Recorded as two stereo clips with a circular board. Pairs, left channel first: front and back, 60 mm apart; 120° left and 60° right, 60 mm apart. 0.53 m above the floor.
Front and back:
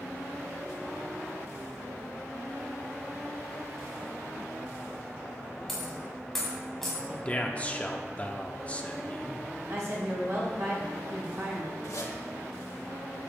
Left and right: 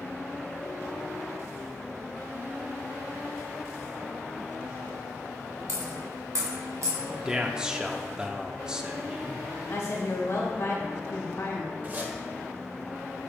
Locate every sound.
5.7 s a dropped coin: 85° right, 1.8 m
7.2 s a man speaking: straight ahead, 0.6 m
9.7 s a woman speaking: 150° left, 2.5 m
11.8 s a zipper: 5° right, 1.1 m